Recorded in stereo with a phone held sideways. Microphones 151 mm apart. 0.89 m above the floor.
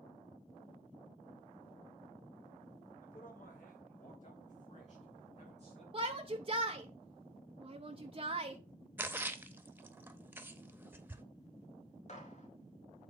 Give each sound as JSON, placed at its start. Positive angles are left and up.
{"t": 3.0, "sound": "a man speaking", "side_deg": 65, "distance_m": 3.5}
{"t": 5.9, "sound": "a shout", "side_deg": -35, "distance_m": 0.6}
{"t": 9.0, "sound": "a splash", "side_deg": -15, "distance_m": 0.7}
{"t": 12.1, "sound": "a gunshot", "side_deg": 50, "distance_m": 1.5}